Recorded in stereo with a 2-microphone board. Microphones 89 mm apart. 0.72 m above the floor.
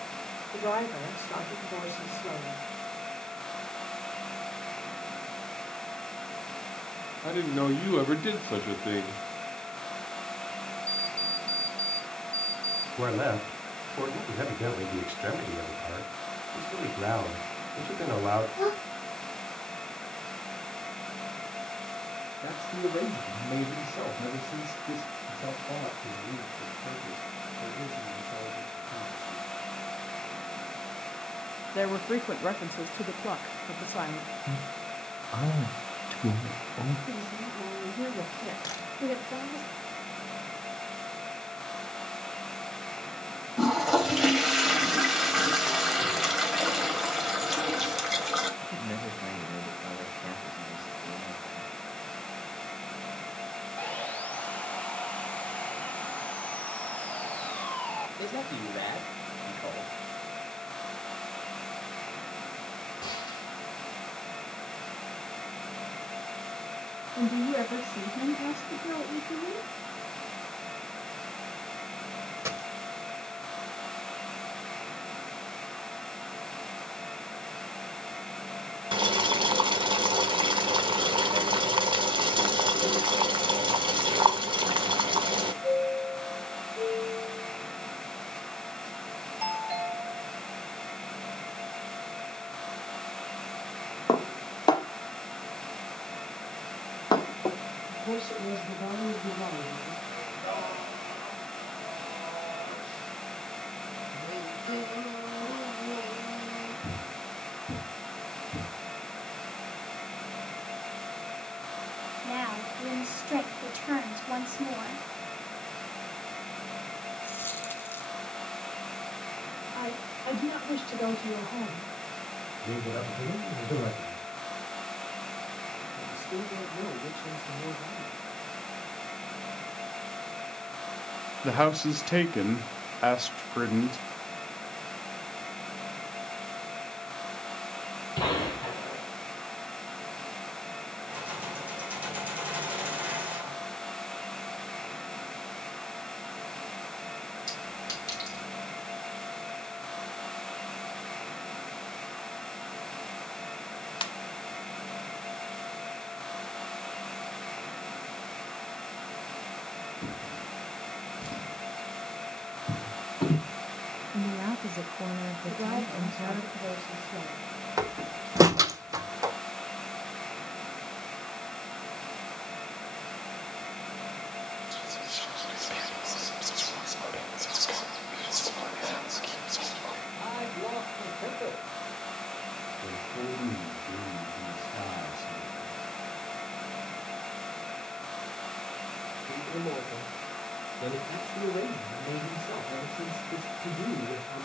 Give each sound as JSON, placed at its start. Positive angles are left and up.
{"t": 0.5, "sound": "a woman speaking", "side_deg": 25, "distance_m": 1.7}
{"t": 7.2, "sound": "a man speaking", "side_deg": 20, "distance_m": 0.9}
{"t": 10.9, "sound": "an alarm clock", "side_deg": -35, "distance_m": 0.6}
{"t": 13.0, "sound": "a man speaking", "side_deg": -15, "distance_m": 1.7}
{"t": 18.6, "sound": "a gasp", "side_deg": 40, "distance_m": 5.5}
{"t": 22.4, "sound": "a man speaking", "side_deg": 40, "distance_m": 1.2}
{"t": 25.3, "sound": "a man speaking", "side_deg": 35, "distance_m": 3.5}
{"t": 31.7, "sound": "a woman speaking", "side_deg": 20, "distance_m": 0.6}
{"t": 34.5, "sound": "a man speaking", "side_deg": 15, "distance_m": 0.6}
{"t": 37.1, "sound": "a woman speaking", "side_deg": -5, "distance_m": 1.5}
{"t": 38.6, "sound": "a camera shutter", "side_deg": 45, "distance_m": 1.6}
{"t": 43.6, "sound": "a toilet flushing", "side_deg": -5, "distance_m": 1.1}
{"t": 48.6, "sound": "a man speaking", "side_deg": -5, "distance_m": 0.9}
{"t": 53.8, "sound": "sawing", "side_deg": 15, "distance_m": 0.9}
{"t": 58.2, "sound": "a man speaking", "side_deg": 50, "distance_m": 1.5}
{"t": 63.0, "sound": "a gunshot", "side_deg": 55, "distance_m": 2.0}
{"t": 67.2, "sound": "a woman speaking", "side_deg": 30, "distance_m": 1.6}
{"t": 72.5, "sound": "a dropped coin", "side_deg": -30, "distance_m": 0.9}
{"t": 78.9, "sound": "boiling", "side_deg": -65, "distance_m": 0.8}
{"t": 85.6, "sound": "a chime", "side_deg": 15, "distance_m": 3.5}
{"t": 89.4, "sound": "a doorbell", "side_deg": -15, "distance_m": 3.0}
{"t": 94.1, "sound": "dishes clattering", "side_deg": 50, "distance_m": 0.8}
{"t": 97.9, "sound": "a woman speaking", "side_deg": 65, "distance_m": 4.0}
{"t": 100.1, "sound": "singing", "side_deg": 80, "distance_m": 5.0}
{"t": 106.8, "sound": "a thud", "side_deg": 35, "distance_m": 5.0}
{"t": 112.2, "sound": "a woman speaking", "side_deg": -15, "distance_m": 1.9}
{"t": 117.2, "sound": "a dropped coin", "side_deg": 25, "distance_m": 0.7}
{"t": 119.7, "sound": "a woman speaking", "side_deg": 75, "distance_m": 4.0}
{"t": 122.6, "sound": "a man speaking", "side_deg": 40, "distance_m": 3.0}
{"t": 126.0, "sound": "a man speaking", "side_deg": 25, "distance_m": 2.5}
{"t": 131.4, "sound": "a man speaking", "side_deg": -5, "distance_m": 0.6}
{"t": 138.2, "sound": "a gunshot", "side_deg": 50, "distance_m": 3.0}
{"t": 141.1, "sound": "keys jangling", "side_deg": -20, "distance_m": 2.0}
{"t": 147.5, "sound": "a clink", "side_deg": 45, "distance_m": 5.0}
{"t": 154.0, "sound": "a ringtone", "side_deg": 70, "distance_m": 0.8}
{"t": 160.0, "sound": "a drawer", "side_deg": 70, "distance_m": 1.7}
{"t": 164.1, "sound": "a woman speaking", "side_deg": -25, "distance_m": 0.6}
{"t": 165.5, "sound": "a woman speaking", "side_deg": -40, "distance_m": 0.6}
{"t": 167.8, "sound": "a door slam", "side_deg": -40, "distance_m": 0.5}
{"t": 174.7, "sound": "whispering", "side_deg": 0, "distance_m": 0.7}
{"t": 180.2, "sound": "a man speaking", "side_deg": 10, "distance_m": 2.0}
{"t": 182.8, "sound": "a man speaking", "side_deg": 50, "distance_m": 2.0}
{"t": 189.3, "sound": "a man speaking", "side_deg": 65, "distance_m": 2.0}
{"t": 191.1, "sound": "a man speaking", "side_deg": 70, "distance_m": 1.7}